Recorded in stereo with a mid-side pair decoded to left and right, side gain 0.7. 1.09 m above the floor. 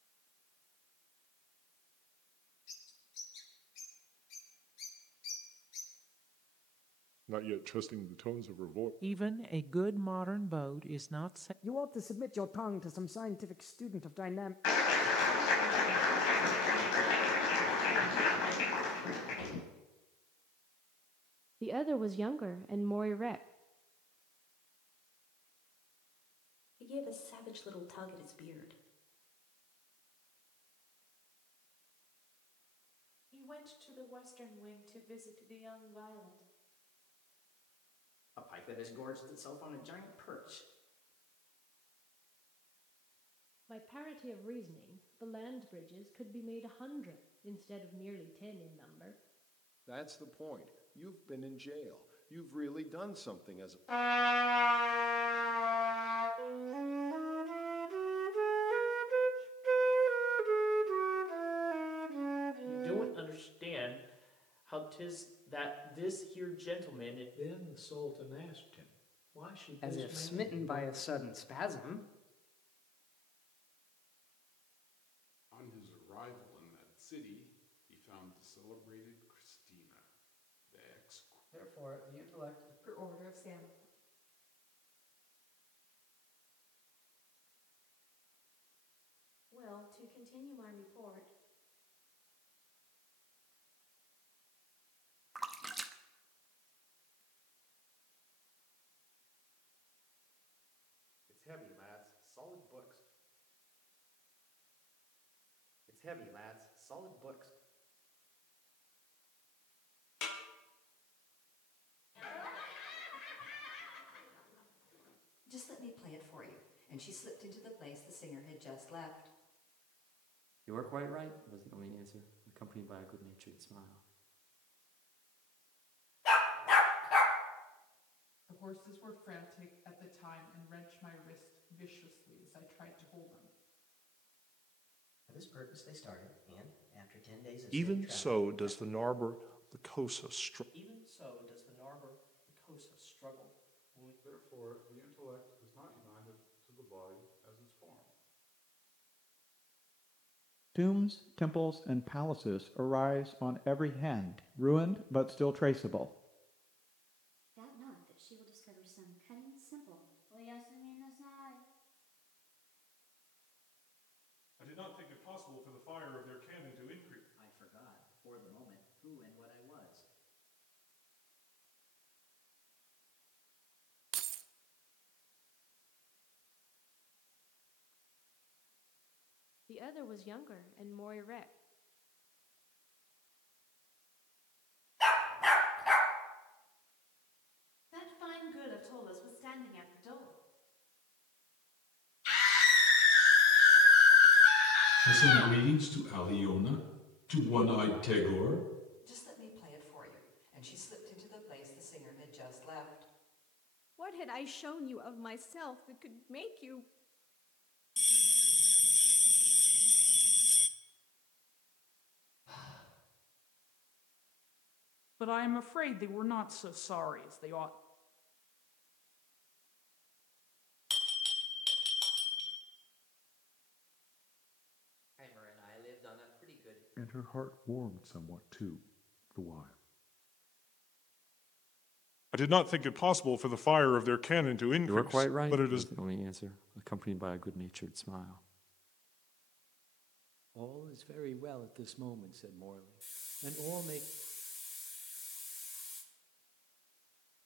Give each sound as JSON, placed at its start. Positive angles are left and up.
{"t": 2.7, "sound": "a bird", "azimuth_deg": 70, "distance_m": 9.0}
{"t": 7.3, "sound": "a man speaking", "azimuth_deg": -55, "distance_m": 0.6}
{"t": 9.0, "sound": "a woman speaking", "azimuth_deg": -10, "distance_m": 0.5}
{"t": 11.6, "sound": "a man speaking", "azimuth_deg": 25, "distance_m": 0.5}
{"t": 14.6, "sound": "a clap", "azimuth_deg": 70, "distance_m": 5.5}
{"t": 21.6, "sound": "a woman speaking", "azimuth_deg": -15, "distance_m": 0.5}
{"t": 26.8, "sound": "a woman speaking", "azimuth_deg": 55, "distance_m": 3.5}
{"t": 33.3, "sound": "a woman speaking", "azimuth_deg": 10, "distance_m": 6.0}
{"t": 38.4, "sound": "a man speaking", "azimuth_deg": 55, "distance_m": 4.0}
{"t": 43.7, "sound": "a woman speaking", "azimuth_deg": -5, "distance_m": 1.2}
{"t": 49.9, "sound": "a man speaking", "azimuth_deg": 0, "distance_m": 1.4}
{"t": 53.9, "sound": "a trumpet", "azimuth_deg": 25, "distance_m": 5.0}
{"t": 56.4, "sound": "a flute", "azimuth_deg": -25, "distance_m": 1.1}
{"t": 62.7, "sound": "a man speaking", "azimuth_deg": 10, "distance_m": 3.5}
{"t": 67.3, "sound": "a man speaking", "azimuth_deg": 30, "distance_m": 4.5}
{"t": 69.8, "sound": "a man speaking", "azimuth_deg": 35, "distance_m": 1.9}
{"t": 75.5, "sound": "a man speaking", "azimuth_deg": 60, "distance_m": 3.5}
{"t": 81.5, "sound": "a man speaking", "azimuth_deg": 0, "distance_m": 5.5}
{"t": 82.8, "sound": "a woman speaking", "azimuth_deg": 45, "distance_m": 8.0}
{"t": 89.5, "sound": "a woman speaking", "azimuth_deg": 45, "distance_m": 5.5}
{"t": 95.3, "sound": "a splash", "azimuth_deg": -15, "distance_m": 1.3}
{"t": 101.3, "sound": "a man speaking", "azimuth_deg": -5, "distance_m": 4.0}
{"t": 105.9, "sound": "a man speaking", "azimuth_deg": -30, "distance_m": 3.0}
{"t": 110.2, "sound": "a snare drum", "azimuth_deg": 60, "distance_m": 5.0}
{"t": 112.2, "sound": "laughter", "azimuth_deg": 50, "distance_m": 4.5}
{"t": 115.5, "sound": "a woman speaking", "azimuth_deg": 35, "distance_m": 7.5}
{"t": 120.7, "sound": "a man speaking", "azimuth_deg": -50, "distance_m": 2.5}
{"t": 126.2, "sound": "a dog barking", "azimuth_deg": 45, "distance_m": 8.0}
{"t": 128.5, "sound": "a woman speaking", "azimuth_deg": 50, "distance_m": 9.0}
{"t": 135.3, "sound": "a man speaking", "azimuth_deg": 35, "distance_m": 6.5}
{"t": 137.7, "sound": "a man speaking", "azimuth_deg": -15, "distance_m": 1.0}
{"t": 140.7, "sound": "a man speaking", "azimuth_deg": 5, "distance_m": 5.5}
{"t": 144.2, "sound": "a man speaking", "azimuth_deg": -5, "distance_m": 5.0}
{"t": 150.8, "sound": "a man speaking", "azimuth_deg": 5, "distance_m": 0.5}
{"t": 157.6, "sound": "a woman speaking", "azimuth_deg": -60, "distance_m": 2.5}
{"t": 160.3, "sound": "a woman speaking", "azimuth_deg": 25, "distance_m": 3.0}
{"t": 164.6, "sound": "a man speaking", "azimuth_deg": 65, "distance_m": 8.0}
{"t": 167.4, "sound": "a man speaking", "azimuth_deg": 65, "distance_m": 9.0}
{"t": 174.1, "sound": "keys jangling", "azimuth_deg": -55, "distance_m": 0.7}
{"t": 179.7, "sound": "a woman speaking", "azimuth_deg": 55, "distance_m": 1.1}
{"t": 185.0, "sound": "a dog barking", "azimuth_deg": 5, "distance_m": 7.5}
{"t": 187.9, "sound": "a woman speaking", "azimuth_deg": 60, "distance_m": 7.0}
{"t": 192.2, "sound": "a scream", "azimuth_deg": 70, "distance_m": 5.5}
{"t": 195.1, "sound": "a man speaking", "azimuth_deg": 55, "distance_m": 9.0}
{"t": 199.0, "sound": "a woman speaking", "azimuth_deg": 65, "distance_m": 10.0}
{"t": 204.0, "sound": "a woman speaking", "azimuth_deg": 25, "distance_m": 1.3}
{"t": 208.0, "sound": "a bell", "azimuth_deg": 10, "distance_m": 1.0}
{"t": 212.5, "sound": "breathing", "azimuth_deg": 65, "distance_m": 8.5}
{"t": 215.2, "sound": "a woman speaking", "azimuth_deg": 60, "distance_m": 1.0}
{"t": 220.9, "sound": "a bell", "azimuth_deg": 15, "distance_m": 4.5}
{"t": 225.2, "sound": "a man speaking", "azimuth_deg": 5, "distance_m": 4.0}
{"t": 227.0, "sound": "a man speaking", "azimuth_deg": 20, "distance_m": 0.6}
{"t": 232.3, "sound": "a man speaking", "azimuth_deg": 25, "distance_m": 0.5}
{"t": 234.9, "sound": "a man speaking", "azimuth_deg": -5, "distance_m": 0.7}
{"t": 240.6, "sound": "a man speaking", "azimuth_deg": -55, "distance_m": 1.0}
{"t": 243.0, "sound": "a hiss", "azimuth_deg": 20, "distance_m": 5.5}